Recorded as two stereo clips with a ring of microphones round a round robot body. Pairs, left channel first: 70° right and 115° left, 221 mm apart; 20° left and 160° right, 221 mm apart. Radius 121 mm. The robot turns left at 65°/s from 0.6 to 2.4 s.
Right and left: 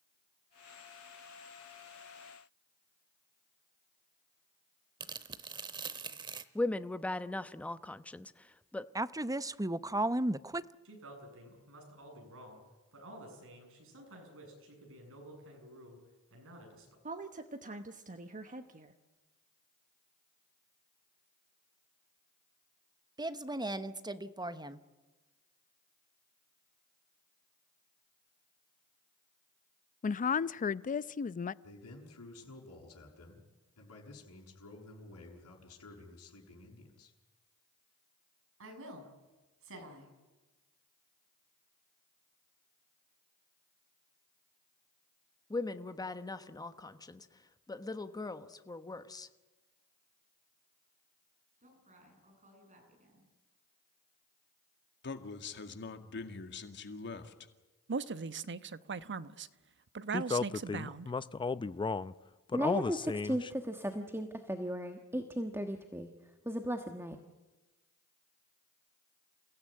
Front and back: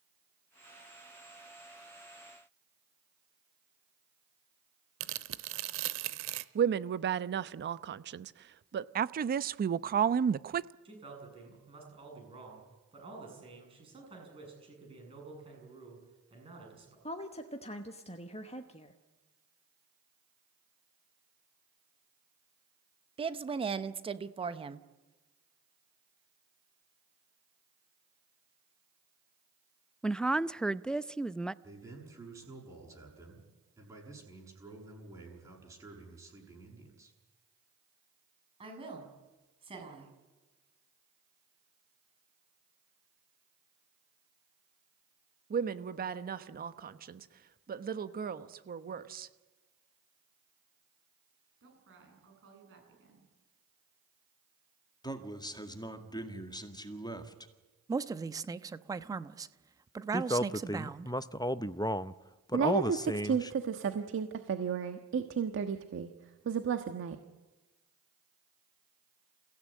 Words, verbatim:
Women were bad enough in all conscience, but After this, we will call him the quick. She felt that they must all be wrong, but all the same, she sometimes wished she could be a noble kangaroo and not a despot. Polly took the time to study her headgear. Bibbs went in and stood before him. When Hans heard this, he was much. They then threw snowballs at them, and by this means drove them away without disturbing the sleeping Indians. I will, said I. women were bad enough in all conscience, but little girls were worse. Don't cry. I'll call you back again. Douglas has not been here since you left. Most of these snakes are quite harmless, but He felt rattlesnakes that they abound. must all be wrong, but The night all of the the same, sixteenth to the seventeenth of February, eighteen thirty-three, was a blessed night.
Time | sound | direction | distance
5.0 | tearing paper | straight behind | 0.7 m
6.5 | a woman speaking | 150° right | 0.8 m
8.9 | a woman speaking | straight behind | 0.6 m
10.8 | a man speaking | 140° left | 8 m
17.1 | a woman speaking | 75° left | 1.2 m
23.2 | a woman speaking | 165° left | 1.1 m
30.0 | a woman speaking | 60° right | 0.5 m
31.6 | a man speaking | 80° right | 6.5 m
38.6 | a woman speaking | 140° left | 6.5 m
45.5 | a woman speaking | 135° right | 1.2 m
51.6 | a woman speaking | 170° left | 9 m
55.0 | a man speaking | 45° right | 2 m
57.9 | a man speaking | 130° left | 0.9 m
60.1 | a man speaking | 25° right | 0.5 m
62.5 | a woman speaking | 170° right | 1.3 m